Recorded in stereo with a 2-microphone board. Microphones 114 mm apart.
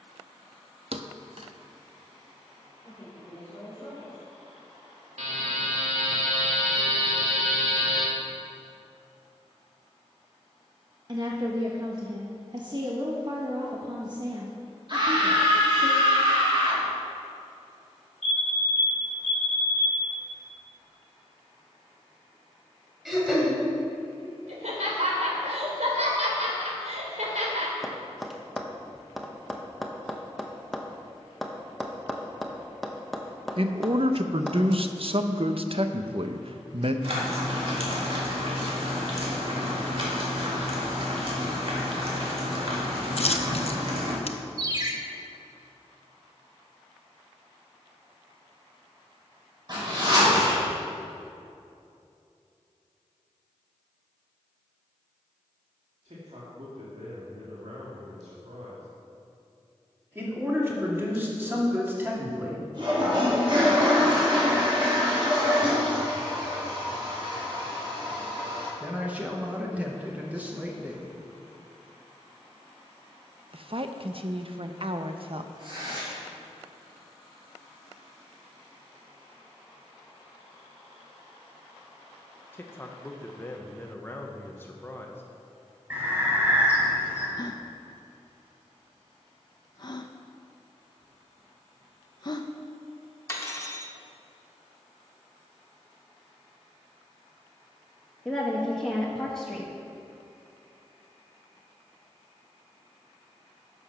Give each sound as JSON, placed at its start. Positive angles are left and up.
{"t": 0.9, "sound": "a thud", "side_deg": -60, "distance_m": 0.6}
{"t": 2.8, "sound": "a woman speaking", "side_deg": 40, "distance_m": 4.0}
{"t": 5.2, "sound": "a buzzer", "side_deg": -70, "distance_m": 2.0}
{"t": 11.1, "sound": "a woman speaking", "side_deg": -40, "distance_m": 1.0}
{"t": 14.9, "sound": "a scream", "side_deg": -45, "distance_m": 3.0}
{"t": 18.2, "sound": "a fire alarm", "side_deg": -55, "distance_m": 3.0}
{"t": 23.1, "sound": "throat clearing", "side_deg": 0, "distance_m": 2.5}
{"t": 24.5, "sound": "laughter", "side_deg": -80, "distance_m": 3.0}
{"t": 27.8, "sound": "tapping", "side_deg": 0, "distance_m": 0.9}
{"t": 33.6, "sound": "a man speaking", "side_deg": -55, "distance_m": 0.6}
{"t": 37.0, "sound": "frying", "side_deg": -60, "distance_m": 1.9}
{"t": 43.2, "sound": "a dropped coin", "side_deg": 65, "distance_m": 0.6}
{"t": 44.6, "sound": "a ringtone", "side_deg": -35, "distance_m": 1.1}
{"t": 49.7, "sound": "a zipper", "side_deg": -40, "distance_m": 4.0}
{"t": 56.0, "sound": "a man speaking", "side_deg": -70, "distance_m": 2.0}
{"t": 60.1, "sound": "a man speaking", "side_deg": -20, "distance_m": 2.5}
{"t": 62.8, "sound": "a toilet flushing", "side_deg": -45, "distance_m": 3.5}
{"t": 68.8, "sound": "a man speaking", "side_deg": -15, "distance_m": 1.0}
{"t": 73.5, "sound": "a woman speaking", "side_deg": -55, "distance_m": 0.7}
{"t": 75.6, "sound": "tearing paper", "side_deg": -45, "distance_m": 3.5}
{"t": 82.5, "sound": "a man speaking", "side_deg": 20, "distance_m": 1.0}
{"t": 85.9, "sound": "breathing", "side_deg": -15, "distance_m": 2.5}
{"t": 87.4, "sound": "a gasp", "side_deg": 35, "distance_m": 0.6}
{"t": 93.3, "sound": "cutlery clinking", "side_deg": 25, "distance_m": 1.3}
{"t": 98.2, "sound": "a woman speaking", "side_deg": 5, "distance_m": 1.1}